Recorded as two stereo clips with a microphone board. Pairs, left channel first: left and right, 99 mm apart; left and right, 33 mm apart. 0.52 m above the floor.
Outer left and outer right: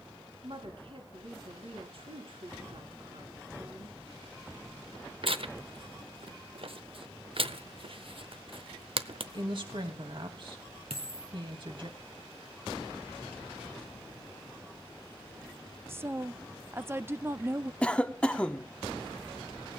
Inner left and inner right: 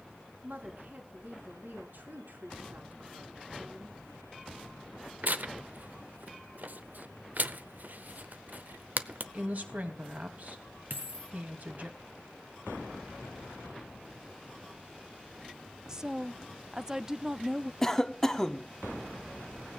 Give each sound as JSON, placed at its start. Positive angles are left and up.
{"t": 0.4, "sound": "a woman speaking", "side_deg": -75, "distance_m": 5.5}
{"t": 5.2, "sound": "tearing paper", "side_deg": -65, "distance_m": 0.8}
{"t": 9.3, "sound": "a woman speaking", "side_deg": -60, "distance_m": 3.5}
{"t": 10.9, "sound": "a dropped coin", "side_deg": -80, "distance_m": 3.0}
{"t": 15.9, "sound": "a woman speaking", "side_deg": -25, "distance_m": 0.6}
{"t": 17.8, "sound": "a cough", "side_deg": 10, "distance_m": 0.9}